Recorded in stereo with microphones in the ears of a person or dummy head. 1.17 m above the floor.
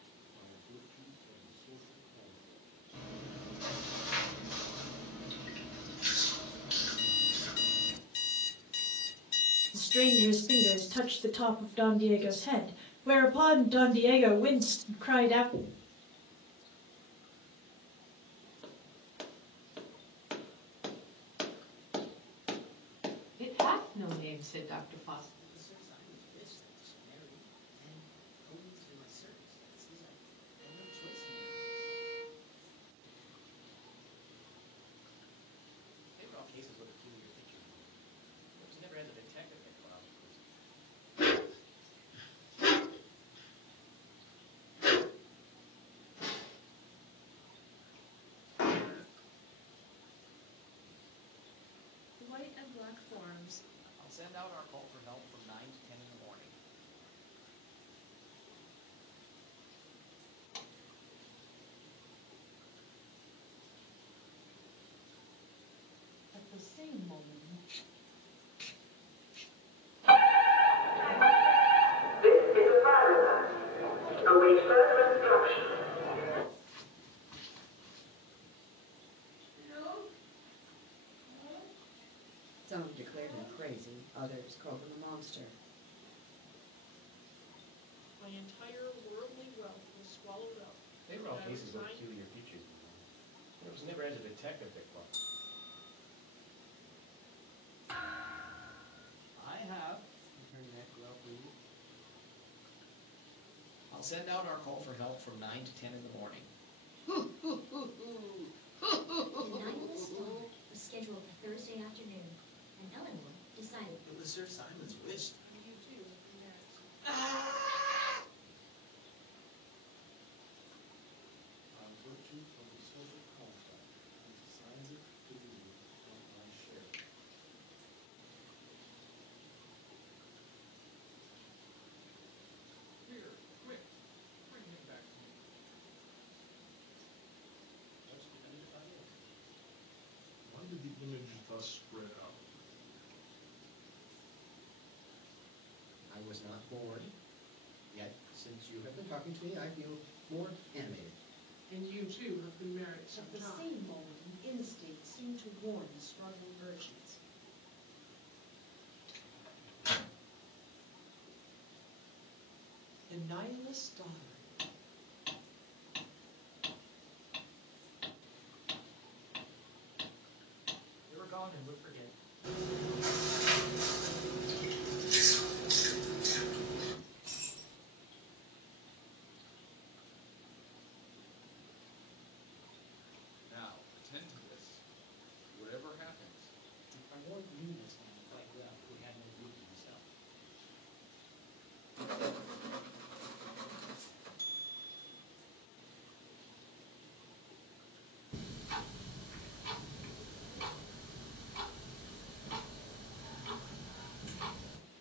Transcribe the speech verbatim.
The stranger's fingers touched the top of Don Diego's head, whereupon Don Diego winced and cried out, "It hath no name," said Doctor Foster. White and black forms. I'll send out our call for help from nine to ten in the morning. At the same moment, this is a fire alert. Await further instructions. Some declared him crazy, others called him a monster. My entire worldly wealth was swallowed up. They were all cases with peculiar features, you know. But it was never as a detective that caught. I have. Return that well, please. I'll send out our call for help from nine to ten in the morning. The night was storm was scheduled for Thursday afternoon. And Eleanor decided. It was Sir Simon's wish. And you too, Max. Ah! By virtue of the social contract, which assigns it to thee at my share. Here, quick, bring him back to me. Most identify him. Why did the image thus spread out? I was not born, yet since you have been talking to me, I feel more animated. And you too have been married some time. At the same moment, an instinct seemed to warn the struggling virgins. The nihilist daughter. They were gone and would forget. Now, attend to this. Whatever happens. I warned you this man quite well, who had no beauty himself.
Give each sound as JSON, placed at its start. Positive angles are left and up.
{"t": 0.3, "sound": "a man speaking", "side_deg": -70, "distance_m": 1.5}
{"t": 2.9, "sound": "chewing", "side_deg": -5, "distance_m": 1.0}
{"t": 7.0, "sound": "an alarm clock", "side_deg": 65, "distance_m": 0.5}
{"t": 9.7, "sound": "a woman speaking", "side_deg": 0, "distance_m": 0.5}
{"t": 15.5, "sound": "knocking", "side_deg": -40, "distance_m": 0.6}
{"t": 18.6, "sound": "a clap", "side_deg": -5, "distance_m": 0.9}
{"t": 23.4, "sound": "a woman speaking", "side_deg": -80, "distance_m": 1.4}
{"t": 25.4, "sound": "a man speaking", "side_deg": 75, "distance_m": 1.0}
{"t": 30.6, "sound": "a violin", "side_deg": -55, "distance_m": 0.6}
{"t": 36.2, "sound": "a man speaking", "side_deg": -75, "distance_m": 0.9}
{"t": 41.2, "sound": "a dog barking", "side_deg": 25, "distance_m": 0.7}
{"t": 46.2, "sound": "a snare drum", "side_deg": 10, "distance_m": 0.5}
{"t": 48.6, "sound": "hammering", "side_deg": 75, "distance_m": 0.7}
{"t": 52.2, "sound": "a woman speaking", "side_deg": 50, "distance_m": 0.5}
{"t": 54.0, "sound": "a man speaking", "side_deg": -15, "distance_m": 0.6}
{"t": 60.5, "sound": "a clap", "side_deg": 80, "distance_m": 1.1}
{"t": 66.3, "sound": "a woman speaking", "side_deg": 10, "distance_m": 1.3}
{"t": 67.7, "sound": "tape being pulled", "side_deg": 5, "distance_m": 0.7}
{"t": 70.1, "sound": "a fire alarm", "side_deg": -35, "distance_m": 1.7}
{"t": 76.5, "sound": "scissors", "side_deg": 10, "distance_m": 1.6}
{"t": 79.6, "sound": "a child speaking", "side_deg": -80, "distance_m": 1.3}
{"t": 82.7, "sound": "a woman speaking", "side_deg": -35, "distance_m": 0.5}
{"t": 88.2, "sound": "a woman speaking", "side_deg": 35, "distance_m": 0.6}
{"t": 91.1, "sound": "a man speaking", "side_deg": -50, "distance_m": 0.8}
{"t": 95.1, "sound": "a bell", "side_deg": -15, "distance_m": 0.6}
{"t": 97.9, "sound": "a thud", "side_deg": -10, "distance_m": 0.5}
{"t": 99.3, "sound": "a man speaking", "side_deg": -40, "distance_m": 1.1}
{"t": 103.9, "sound": "a man speaking", "side_deg": 30, "distance_m": 0.5}
{"t": 107.1, "sound": "laughter", "side_deg": 10, "distance_m": 0.5}
{"t": 109.4, "sound": "a woman speaking", "side_deg": -35, "distance_m": 1.0}
{"t": 114.1, "sound": "a man speaking", "side_deg": 75, "distance_m": 0.8}
{"t": 115.4, "sound": "a woman speaking", "side_deg": -50, "distance_m": 0.7}
{"t": 117.0, "sound": "a scream", "side_deg": -70, "distance_m": 1.5}
{"t": 121.7, "sound": "a man speaking", "side_deg": -70, "distance_m": 1.2}
{"t": 126.9, "sound": "a finger snap", "side_deg": 80, "distance_m": 0.9}
{"t": 133.1, "sound": "a man speaking", "side_deg": -50, "distance_m": 0.5}
{"t": 138.1, "sound": "a man speaking", "side_deg": -60, "distance_m": 1.0}
{"t": 140.5, "sound": "a man speaking", "side_deg": -55, "distance_m": 1.1}
{"t": 146.1, "sound": "a man speaking", "side_deg": -45, "distance_m": 0.9}
{"t": 151.7, "sound": "a woman speaking", "side_deg": -75, "distance_m": 1.4}
{"t": 153.2, "sound": "a woman speaking", "side_deg": -70, "distance_m": 1.3}
{"t": 159.1, "sound": "a microwave", "side_deg": 15, "distance_m": 0.7}
{"t": 163.1, "sound": "a woman speaking", "side_deg": -80, "distance_m": 0.9}
{"t": 164.6, "sound": "hammering", "side_deg": 5, "distance_m": 1.1}
{"t": 171.1, "sound": "a man speaking", "side_deg": -85, "distance_m": 1.3}
{"t": 172.4, "sound": "chewing", "side_deg": -85, "distance_m": 1.4}
{"t": 177.1, "sound": "keys jangling", "side_deg": -20, "distance_m": 0.6}
{"t": 183.5, "sound": "a man speaking", "side_deg": 15, "distance_m": 0.5}
{"t": 187.1, "sound": "a man speaking", "side_deg": 55, "distance_m": 0.9}
{"t": 192.0, "sound": "writing", "side_deg": -55, "distance_m": 0.6}
{"t": 194.4, "sound": "a bell", "side_deg": -15, "distance_m": 0.7}
{"t": 198.3, "sound": "ticking", "side_deg": -50, "distance_m": 1.5}